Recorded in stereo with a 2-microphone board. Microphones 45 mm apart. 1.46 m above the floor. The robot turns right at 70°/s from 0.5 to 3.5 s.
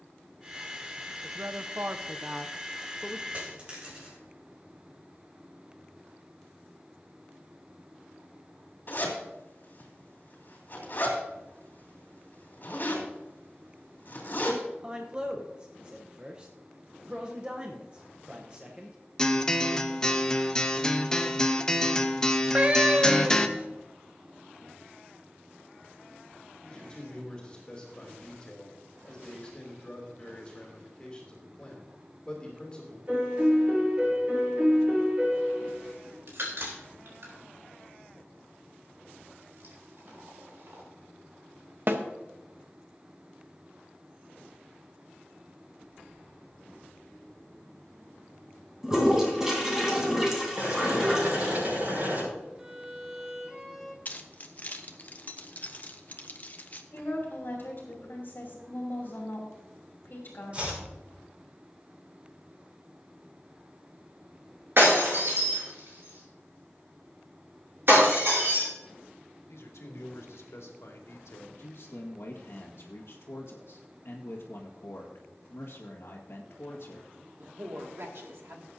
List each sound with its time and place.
1.2 s a woman speaking: 60° right (ahead or behind), 0.6 m; by 3.2 s 35° left (ahead or behind), 0.6 m
3.3 s a dropped coin: 35° right (ahead or behind), 3.5 m; by 4.2 s 25° right (ahead or behind), 3.5 m
8.9 s a zipper: 45° left (ahead or behind), 3 m
14.8 s a man speaking: 25° right (ahead or behind), 0.9 m
19.2 s a guitar: 15° left (ahead or behind), 0.7 m
22.5 s a cat meowing: 25° right (ahead or behind), 0.7 m
26.6 s a man speaking: 20° left (ahead or behind), 3 m
33.1 s a piano: 40° right (ahead or behind), 6.5 m
36.3 s a crack: 65° right (ahead or behind), 3.5 m
41.9 s a snare drum: 55° right (ahead or behind), 1.0 m
48.8 s a toilet flushing: 10° right (ahead or behind), 3 m
50.6 s boiling: 40° right (ahead or behind), 6 m
52.6 s a violin: 10° right (ahead or behind), 1.5 m
54.0 s keys jangling: 40° left (ahead or behind), 0.9 m
56.9 s a woman speaking: 45° left (ahead or behind), 2.5 m
60.5 s chopping: 30° right (ahead or behind), 4.5 m
64.8 s breaking glass: 55° right (ahead or behind), 6.5 m
69.5 s a man speaking: 80° left, 2 m
71.6 s a man speaking: 80° left, 1.7 m
77.4 s a woman speaking: 65° right (ahead or behind), 2 m